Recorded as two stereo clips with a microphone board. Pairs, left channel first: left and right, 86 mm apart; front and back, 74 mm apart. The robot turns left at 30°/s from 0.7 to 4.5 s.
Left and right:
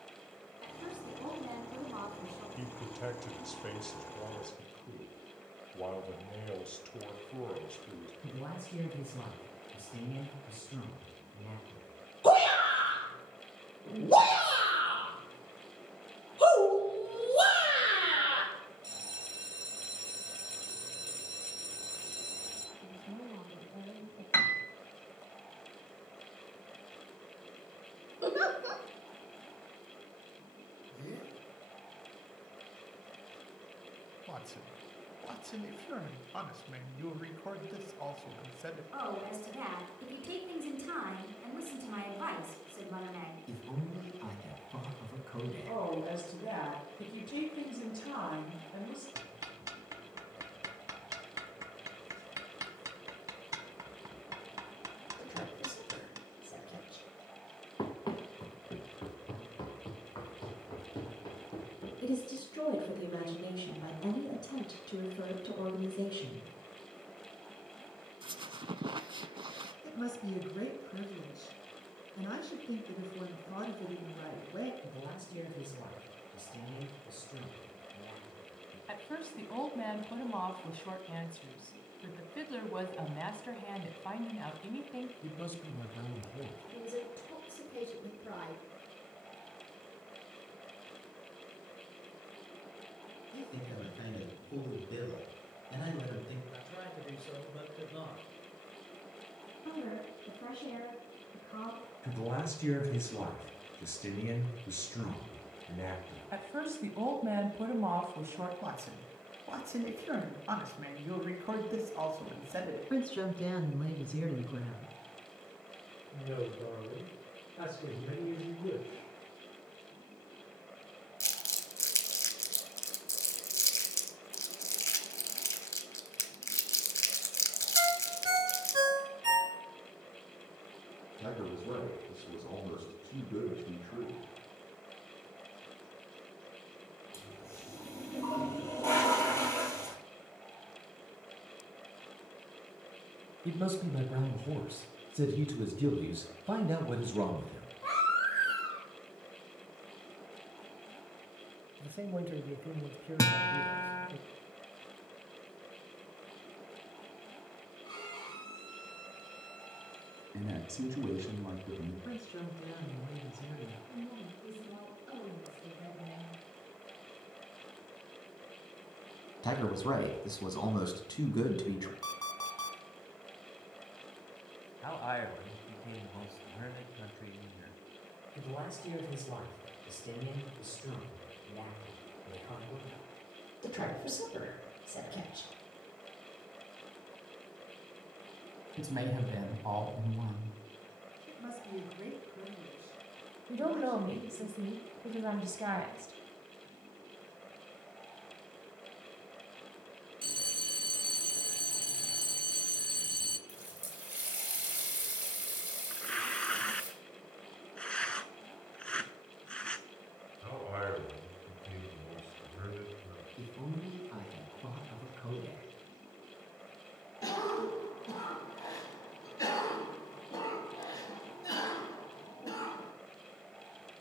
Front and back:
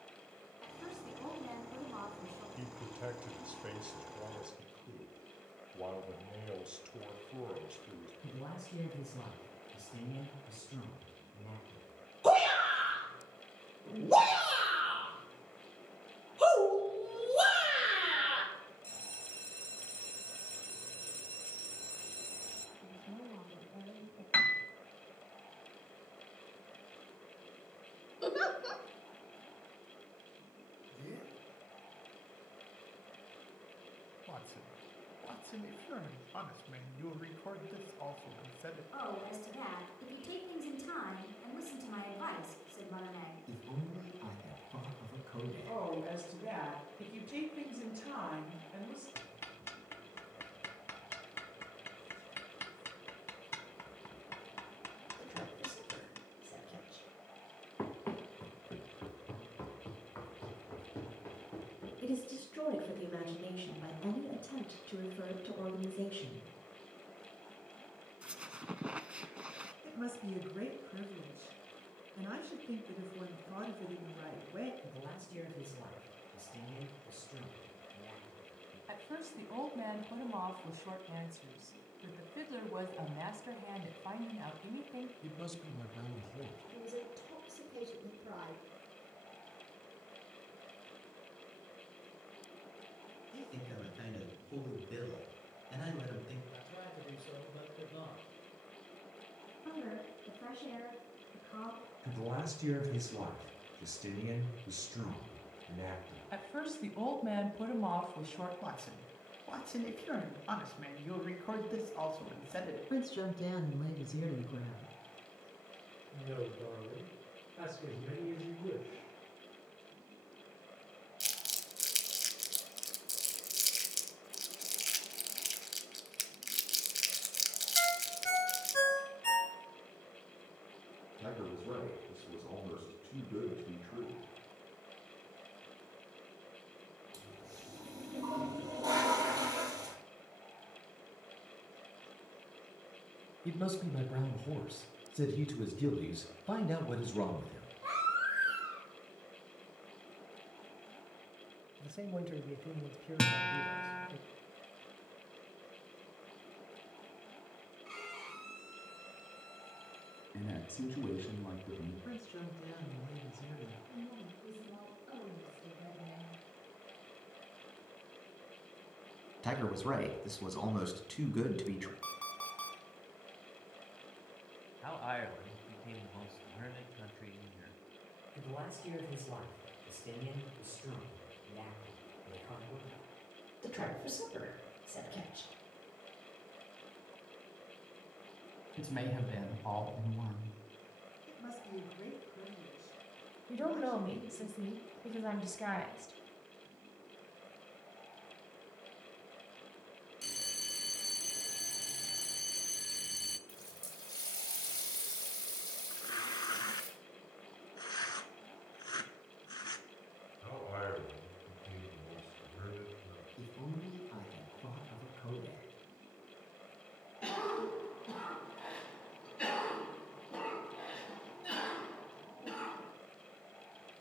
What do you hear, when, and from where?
0.6 s a woman speaking: 90° right, 2.5 m; by 2.5 s 145° right, 2.5 m
2.6 s a man speaking: 165° right, 1.2 m; by 8.1 s 135° left, 1.2 m
8.2 s a man speaking: 25° left, 2.5 m
12.2 s a shout: 100° left, 5.5 m
18.8 s a bell: 55° right, 2.0 m
22.8 s a woman speaking: 130° left, 6.5 m
24.3 s a piano: 55° left, 1.2 m
28.2 s a giggle: 80° right, 1.2 m
30.9 s a man speaking: 135° left, 6.5 m
34.3 s a man speaking: 10° left, 1.0 m
38.9 s a woman speaking: 30° right, 3 m
43.5 s a man speaking: straight behind, 2.5 m
45.7 s a woman speaking: 110° left, 6 m
49.1 s ticking: 50° right, 0.9 m
55.2 s a woman speaking: 105° left, 6.5 m
57.8 s running footsteps: 60° left, 1.4 m; by 61.9 s 55° left, 4 m
62.0 s a woman speaking: 65° left, 4 m
68.2 s a squeak: 105° right, 0.5 m
69.8 s a woman speaking: 130° left, 2.5 m
74.8 s a man speaking: 70° left, 5 m
78.9 s a woman speaking: 160° left, 1.4 m
85.2 s a man speaking: 75° left, 0.9 m
86.7 s a woman speaking: 160° left, 3.5 m
93.3 s a man speaking: 85° left, 3.5 m
96.5 s a man speaking: 10° left, 3 m
99.7 s a woman speaking: 65° left, 2.5 m
102.0 s a man speaking: 150° left, 3 m
106.3 s a woman speaking: 70° right, 1.6 m
108.6 s a man speaking: 70° right, 1.7 m
112.9 s a woman speaking: 15° left, 2 m
116.1 s a woman speaking: 115° left, 4 m
121.2 s crumpling: 95° left, 0.9 m
127.8 s a ringtone: 55° right, 1.8 m
131.2 s a man speaking: 120° left, 5 m
137.1 s a toilet flushing: 150° left, 1.9 m
143.4 s a man speaking: 50° right, 1.1 m
147.8 s a baby crying: 140° left, 4.5 m
151.8 s a man speaking: 115° right, 1.0 m
153.2 s a guitar: 75° left, 0.7 m
157.8 s a violin: 85° left, 3 m
160.3 s a man speaking: 50° right, 1.8 m
162.1 s a woman speaking: 45° left, 2.5 m
163.9 s a woman speaking: 165° right, 3.5 m
169.4 s a man speaking: 85° left, 1.6 m
172.0 s an alarm clock: 65° left, 0.9 m
174.8 s a man speaking: 70° left, 1.4 m
178.3 s a man speaking: 115° left, 7 m
183.6 s a woman speaking: 70° left, 6 m
188.8 s a man speaking: 70° right, 2.5 m
191.3 s a woman speaking: 30° right, 2.5 m
193.5 s a woman speaking: 90° right, 1.1 m
200.2 s a bell: 90° right, 0.6 m
203.5 s a running tap: 20° right, 3 m
205.9 s tearing paper: 15° left, 0.6 m
210.4 s a man speaking: 35° right, 3 m
213.4 s a man speaking: 15° right, 2 m
217.2 s a cough: 70° left, 1.5 m